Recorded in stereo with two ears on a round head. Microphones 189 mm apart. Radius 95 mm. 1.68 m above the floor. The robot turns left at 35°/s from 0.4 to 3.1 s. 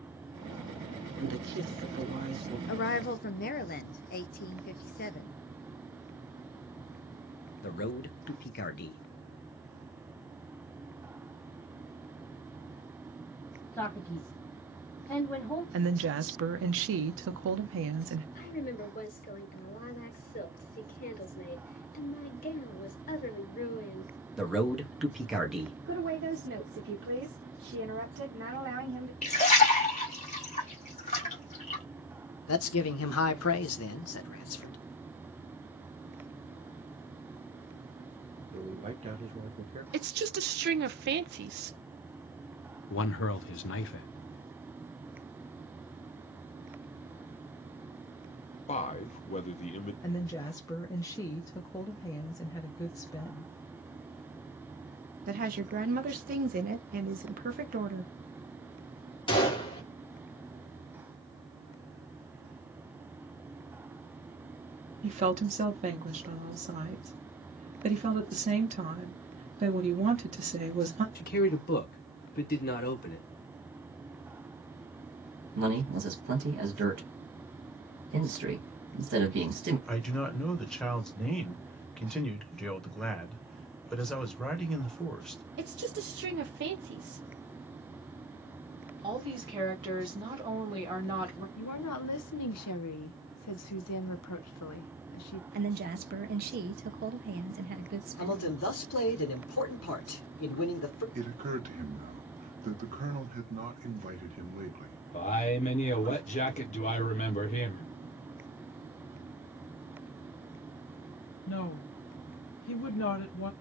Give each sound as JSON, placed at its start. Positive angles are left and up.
{"t": 1.2, "sound": "a woman speaking", "azimuth_deg": -110, "distance_m": 0.8}
{"t": 2.7, "sound": "a woman speaking", "side_deg": 55, "distance_m": 0.5}
{"t": 7.6, "sound": "a man speaking", "side_deg": 45, "distance_m": 0.5}
{"t": 13.8, "sound": "a man speaking", "side_deg": 5, "distance_m": 1.2}
{"t": 15.7, "sound": "a woman speaking", "side_deg": -60, "distance_m": 0.6}
{"t": 18.4, "sound": "a woman speaking", "side_deg": 40, "distance_m": 1.4}
{"t": 24.4, "sound": "a man speaking", "side_deg": 0, "distance_m": 0.8}
{"t": 25.9, "sound": "a woman speaking", "side_deg": -55, "distance_m": 1.1}
{"t": 29.2, "sound": "a splash", "side_deg": 30, "distance_m": 1.6}
{"t": 32.5, "sound": "a man speaking", "side_deg": 70, "distance_m": 0.6}
{"t": 38.5, "sound": "a man speaking", "side_deg": -30, "distance_m": 0.9}
{"t": 39.9, "sound": "a woman speaking", "side_deg": -45, "distance_m": 0.6}
{"t": 42.9, "sound": "a man speaking", "side_deg": 60, "distance_m": 0.5}
{"t": 48.7, "sound": "a man speaking", "side_deg": 30, "distance_m": 0.6}
{"t": 50.0, "sound": "a woman speaking", "side_deg": 15, "distance_m": 0.5}
{"t": 55.3, "sound": "a woman speaking", "side_deg": -40, "distance_m": 0.8}
{"t": 59.3, "sound": "a gunshot", "side_deg": 20, "distance_m": 1.4}
{"t": 65.0, "sound": "a woman speaking", "side_deg": -30, "distance_m": 1.2}
{"t": 71.2, "sound": "a man speaking", "side_deg": 45, "distance_m": 1.4}
{"t": 75.5, "sound": "a man speaking", "side_deg": -60, "distance_m": 1.3}
{"t": 79.9, "sound": "a man speaking", "side_deg": 5, "distance_m": 1.1}
{"t": 85.6, "sound": "a woman speaking", "side_deg": -50, "distance_m": 0.7}
{"t": 89.0, "sound": "a woman speaking", "side_deg": -20, "distance_m": 1.5}
{"t": 91.6, "sound": "a woman speaking", "side_deg": 80, "distance_m": 0.7}
{"t": 95.5, "sound": "a woman speaking", "side_deg": -45, "distance_m": 0.8}
{"t": 98.2, "sound": "a man speaking", "side_deg": 70, "distance_m": 1.4}
{"t": 101.2, "sound": "a man speaking", "side_deg": -35, "distance_m": 1.3}
{"t": 105.1, "sound": "a man speaking", "side_deg": 30, "distance_m": 1.0}
{"t": 111.5, "sound": "a woman speaking", "side_deg": 60, "distance_m": 0.6}